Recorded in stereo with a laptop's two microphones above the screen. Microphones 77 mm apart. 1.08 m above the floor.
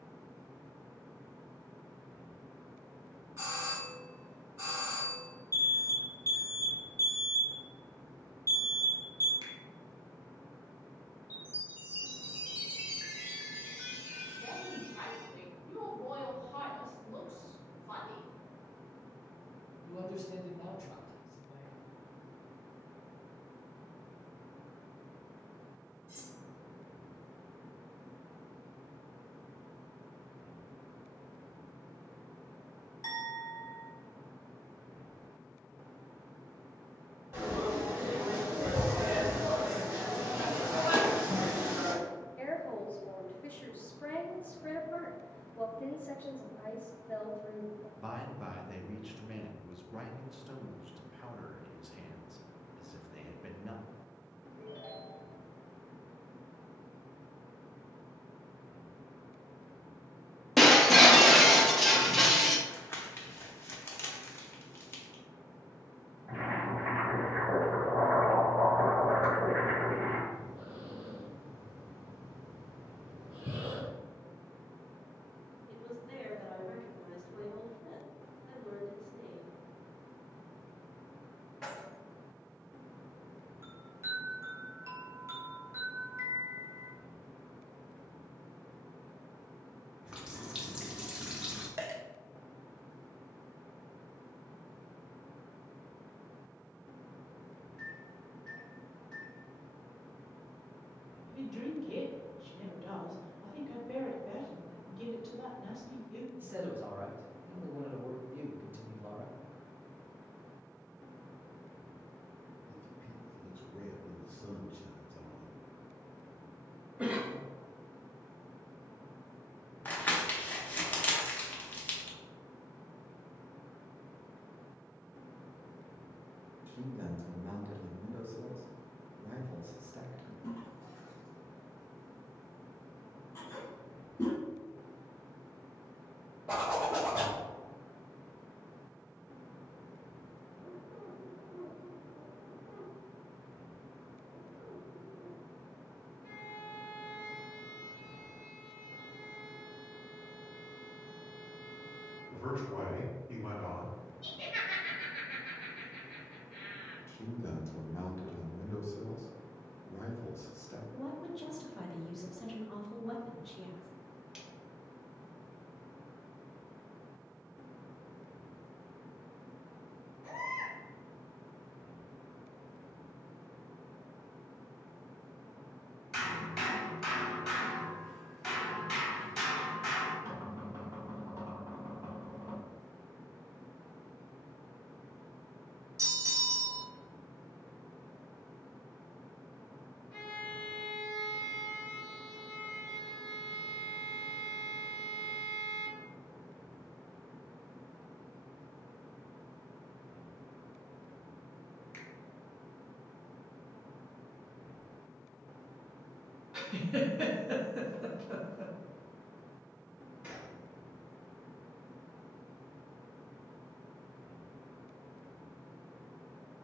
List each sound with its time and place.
3.4 s a doorbell: 40° right (ahead or behind), 1.6 m
5.5 s an alarm: 45° right (ahead or behind), 0.6 m
9.4 s a finger snap: 75° right (ahead or behind), 0.5 m
11.3 s a chime: 30° right (ahead or behind), 1.0 m
14.3 s a woman speaking: 30° left (ahead or behind), 0.9 m
19.8 s a man speaking: 45° left (ahead or behind), 0.9 m
26.1 s cutlery clinking: 35° right (ahead or behind), 1.6 m
33.0 s a clink: 50° left (ahead or behind), 0.8 m
37.3 s frying: 35° right (ahead or behind), 1.3 m
40.9 s a dropped coin: 25° right (ahead or behind), 0.6 m
42.4 s a woman speaking: 20° left (ahead or behind), 0.5 m
48.0 s a man speaking: 5° right (ahead or behind), 0.6 m
54.6 s a ringtone: 20° right (ahead or behind), 1.2 m
60.6 s breaking glass: 5° left (ahead or behind), 0.5 m
62.7 s crumpling: 35° left (ahead or behind), 0.6 m
66.3 s boiling: 30° right (ahead or behind), 1.8 m
70.3 s breathing: 25° right (ahead or behind), 1.6 m
75.7 s a woman speaking: 10° left (ahead or behind), 1.0 m
81.6 s keys jangling: 5° left (ahead or behind), 1.3 m
83.6 s a chime: 40° right (ahead or behind), 0.5 m
90.0 s a running tap: 15° right (ahead or behind), 0.9 m
91.8 s a dropped coin: 40° right (ahead or behind), 0.5 m
97.8 s a microwave: 10° left (ahead or behind), 0.8 m
101.3 s a woman speaking: centre (ahead or behind), 1.6 m
106.3 s a man speaking: 25° right (ahead or behind), 0.7 m
112.7 s a man speaking: 20° left (ahead or behind), 1.7 m
117.0 s a cough: 15° right (ahead or behind), 0.5 m
119.8 s crumpling: 25° left (ahead or behind), 0.6 m
126.7 s a man speaking: 30° right (ahead or behind), 0.5 m
130.4 s a toilet flushing: 35° left (ahead or behind), 1.2 m
136.5 s a zipper: 15° right (ahead or behind), 1.6 m
140.6 s a squeak: centre (ahead or behind), 1.1 m
146.2 s a violin: 20° right (ahead or behind), 1.7 m
152.3 s a man speaking: 25° right (ahead or behind), 1.4 m
154.2 s laughter: centre (ahead or behind), 1.7 m
157.1 s a man speaking: 40° left (ahead or behind), 0.6 m
160.9 s a woman speaking: 5° left (ahead or behind), 0.7 m
164.3 s a snare drum: 10° right (ahead or behind), 0.7 m
170.2 s a baby crying: 20° right (ahead or behind), 1.2 m
176.1 s hammering: 5° left (ahead or behind), 1.5 m
180.2 s knocking: 45° right (ahead or behind), 1.5 m
186.0 s a bell: 45° right (ahead or behind), 0.6 m
190.1 s a violin: 10° left (ahead or behind), 1.2 m
201.9 s a finger snap: 25° left (ahead or behind), 0.9 m
206.5 s a giggle: 10° right (ahead or behind), 1.2 m
210.2 s a gunshot: 25° right (ahead or behind), 1.4 m